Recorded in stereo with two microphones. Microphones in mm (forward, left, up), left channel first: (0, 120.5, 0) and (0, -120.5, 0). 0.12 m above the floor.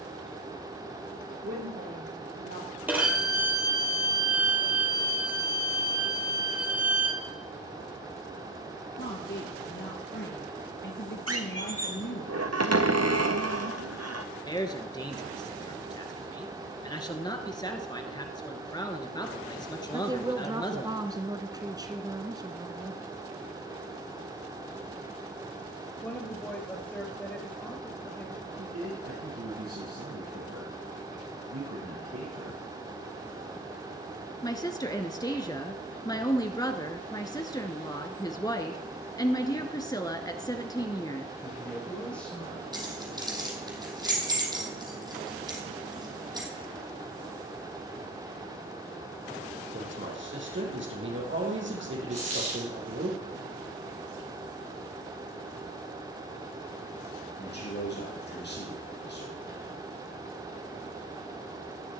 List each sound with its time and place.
1.4 s a woman speaking: 55° right (ahead or behind), 5.5 m
2.9 s a violin: 5° right (ahead or behind), 3.5 m
9.0 s a woman speaking: 45° left (ahead or behind), 2 m
11.3 s a squeak: 85° right, 1.4 m
14.5 s a man speaking: 15° left (ahead or behind), 1.8 m
19.9 s a woman speaking: 15° right (ahead or behind), 1.1 m
26.0 s a woman speaking: 5° left (ahead or behind), 2.5 m
28.6 s a man speaking: 65° right (ahead or behind), 5.5 m
34.4 s a woman speaking: 15° left (ahead or behind), 1.3 m
41.4 s a man speaking: 5° left (ahead or behind), 7 m
42.7 s keys jangling: 15° right (ahead or behind), 3 m
49.7 s a man speaking: 50° right (ahead or behind), 4.5 m
52.1 s a dropped coin: 30° right (ahead or behind), 6.5 m
57.4 s a man speaking: 45° left (ahead or behind), 5.5 m